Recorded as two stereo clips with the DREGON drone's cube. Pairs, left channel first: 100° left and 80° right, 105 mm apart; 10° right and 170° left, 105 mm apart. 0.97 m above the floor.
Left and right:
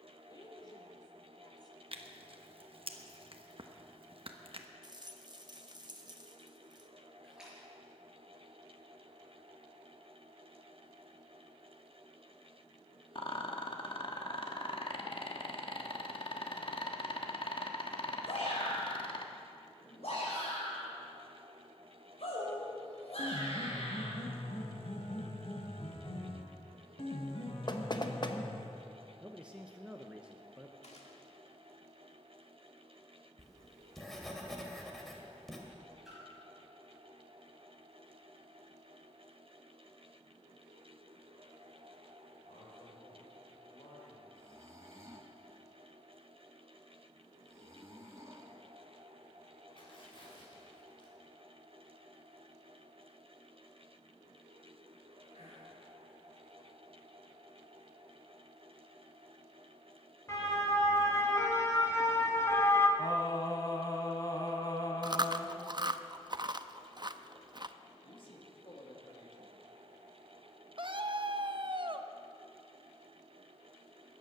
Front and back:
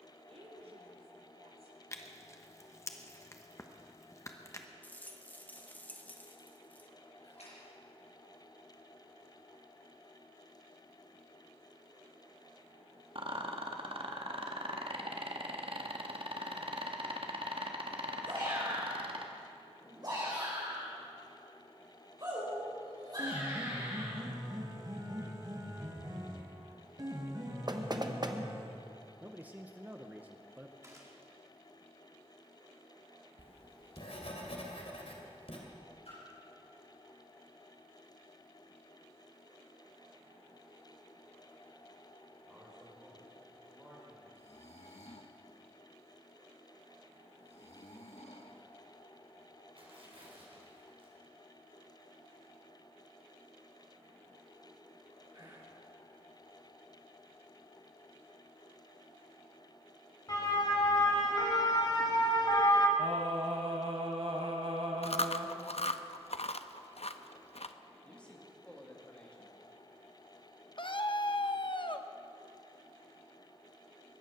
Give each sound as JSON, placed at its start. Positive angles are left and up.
{"t": 0.3, "sound": "a woman speaking", "azimuth_deg": 145, "distance_m": 3.0}
{"t": 1.9, "sound": "tearing paper", "azimuth_deg": -70, "distance_m": 1.1}
{"t": 4.8, "sound": "a rattle", "azimuth_deg": -80, "distance_m": 1.0}
{"t": 7.2, "sound": "a splash", "azimuth_deg": 5, "distance_m": 5.5}
{"t": 13.2, "sound": "a rattle", "azimuth_deg": 135, "distance_m": 1.2}
{"t": 18.3, "sound": "a shout", "azimuth_deg": 120, "distance_m": 5.5}
{"t": 23.2, "sound": "a piano", "azimuth_deg": 120, "distance_m": 2.0}
{"t": 27.7, "sound": "knocking", "azimuth_deg": 130, "distance_m": 0.9}
{"t": 29.2, "sound": "a man speaking", "azimuth_deg": -140, "distance_m": 0.8}
{"t": 30.8, "sound": "a gunshot", "azimuth_deg": 105, "distance_m": 1.9}
{"t": 33.4, "sound": "writing", "azimuth_deg": 15, "distance_m": 2.0}
{"t": 36.0, "sound": "a splash", "azimuth_deg": 10, "distance_m": 7.0}
{"t": 42.4, "sound": "a man speaking", "azimuth_deg": 85, "distance_m": 3.5}
{"t": 44.4, "sound": "snoring", "azimuth_deg": -20, "distance_m": 1.4}
{"t": 49.8, "sound": "tearing paper", "azimuth_deg": 140, "distance_m": 4.0}
{"t": 55.3, "sound": "whispering", "azimuth_deg": 125, "distance_m": 7.5}
{"t": 60.3, "sound": "a siren", "azimuth_deg": 40, "distance_m": 3.5}
{"t": 63.0, "sound": "singing", "azimuth_deg": 150, "distance_m": 1.8}
{"t": 65.0, "sound": "chewing", "azimuth_deg": -30, "distance_m": 0.5}
{"t": 68.0, "sound": "a man speaking", "azimuth_deg": 70, "distance_m": 2.0}
{"t": 70.8, "sound": "a scream", "azimuth_deg": -50, "distance_m": 0.9}